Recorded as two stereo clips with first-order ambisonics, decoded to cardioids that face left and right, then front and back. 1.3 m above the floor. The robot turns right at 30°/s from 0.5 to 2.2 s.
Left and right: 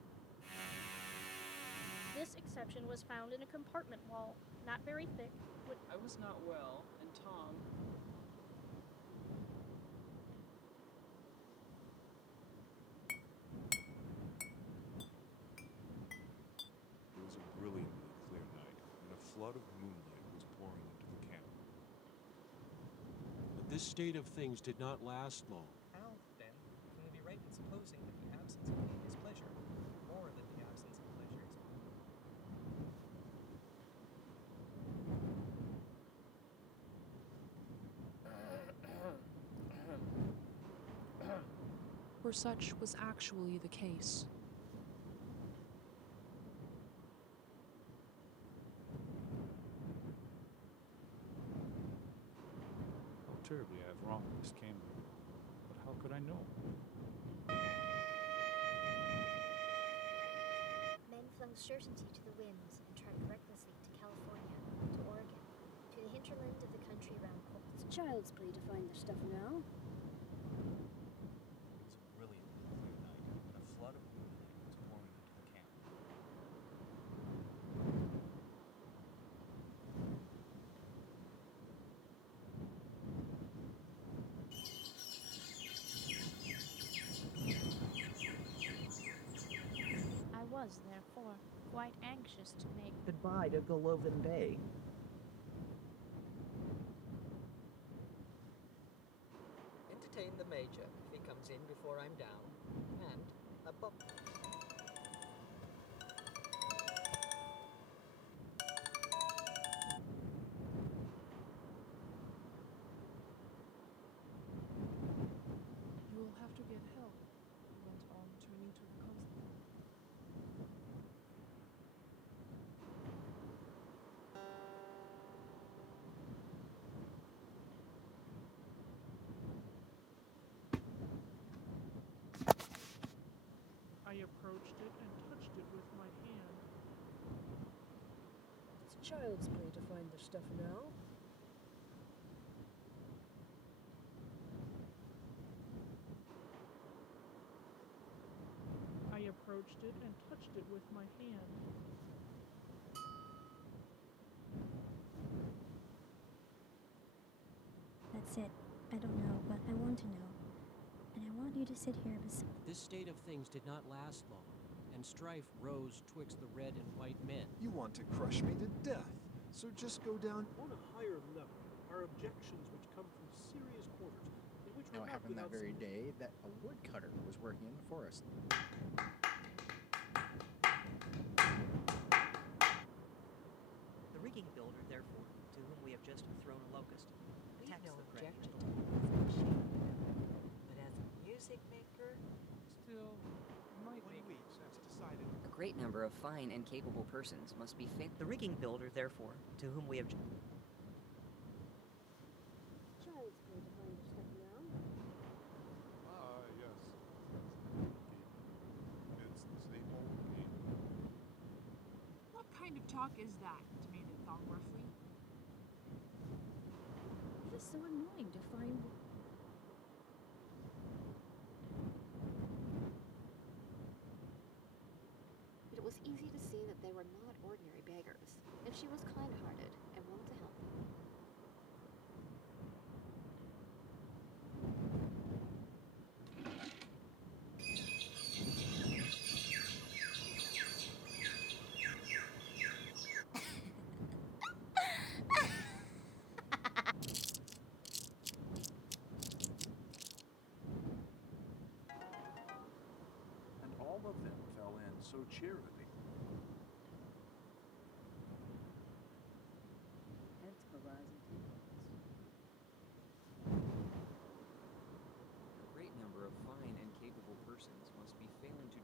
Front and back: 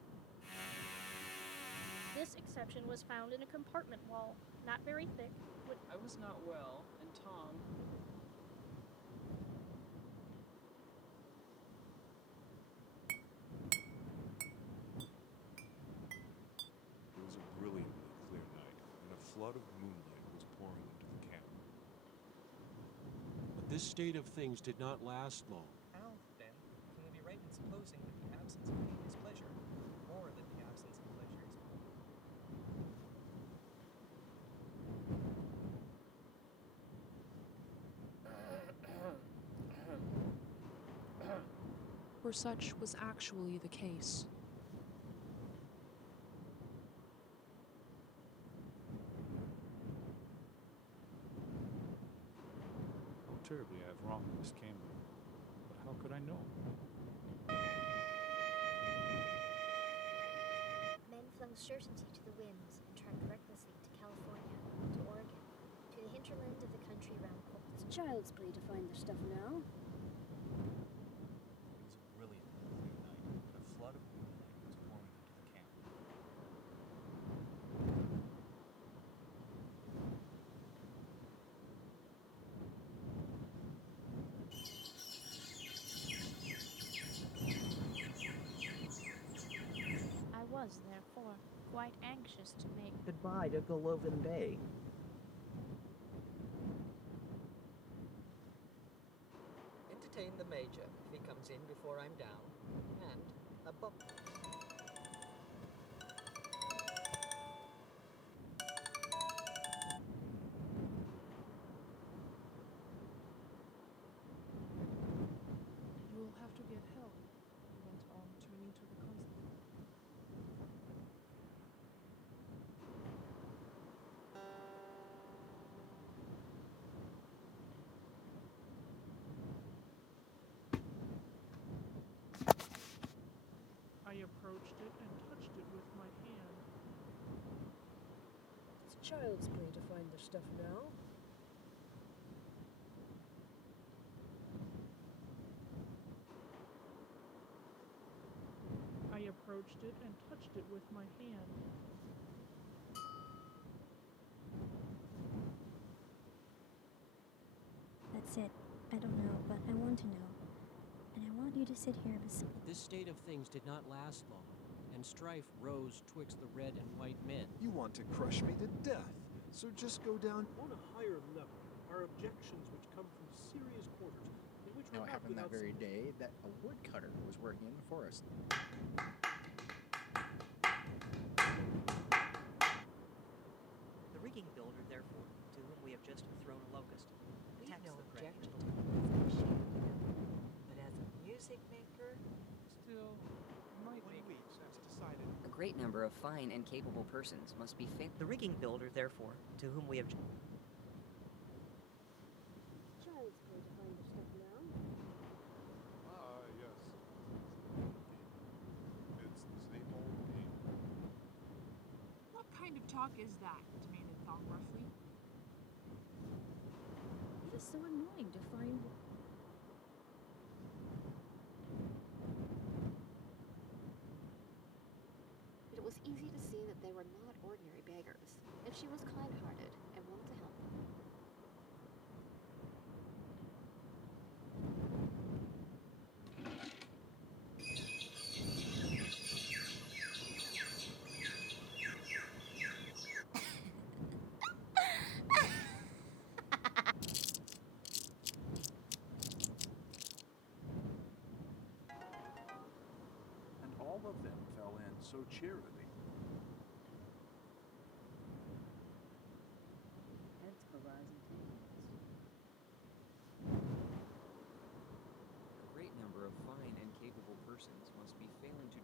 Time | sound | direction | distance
2.1 | a woman speaking | 170° left | ?
5.9 | a woman speaking | 105° right | ?
13.1 | a clink | 160° left | ?
17.2 | a man speaking | 35° left | ?
23.6 | a man speaking | 140° left | ?
25.9 | a man speaking | 125° left | ?
38.2 | a cough | 130° left | ?
42.2 | a woman speaking | 65° right | ?
53.3 | a man speaking | 120° right | ?
57.5 | a violin | 135° right | ?
61.1 | a woman speaking | 115° right | ?
67.7 | a woman speaking | 60° left | ?
71.8 | a man speaking | 125° left | ?
84.5 | a bird | 75° left | ?
90.3 | a woman speaking | 145° right | ?
93.1 | a woman speaking | 80° right | ?
99.9 | a man speaking | 120° left | ?
104.0 | a ringtone | 85° left | ?
116.1 | a woman speaking | 85° right | ?
124.3 | a guitar | 115° right | ?
130.7 | a thud | 15° right | ?
134.0 | a woman speaking | 115° right | ?
138.8 | a woman speaking | 20° right | ?
149.1 | a woman speaking | 110° left | ?
152.9 | a bell | 40° right | ?
158.1 | a woman speaking | 5° left | ?
162.5 | a man speaking | straight ahead | ?
167.6 | a man speaking | 5° right | ?
170.6 | a man speaking | 25° left | ?
174.9 | a man speaking | 5° left | ?
178.5 | a clap | 90° left | ?
184.1 | a man speaking | 115° right | ?
187.6 | a woman speaking | 120° left | ?
192.7 | a man speaking | straight behind | ?
194.0 | a man speaking | 175° right | ?
195.4 | a man speaking | 25° right | ?
198.2 | a man speaking | 160° right | ?
202.8 | a woman speaking | 175° right | ?
206.0 | a man speaking | 80° right | ?
212.3 | a woman speaking | 155° right | ?
217.4 | a woman speaking | 35° left | ?
225.7 | a woman speaking | 125° right | ?
236.3 | a drawer | 65° right | ?
237.6 | a bird | 95° right | ?
243.3 | a giggle | 170° left | ?
247.0 | chewing | straight ahead | ?
251.9 | a ringtone | 95° left | ?
253.6 | a man speaking | 60° left | ?
260.4 | a man speaking | 170° left | ?
265.6 | a man speaking | 30° left | ?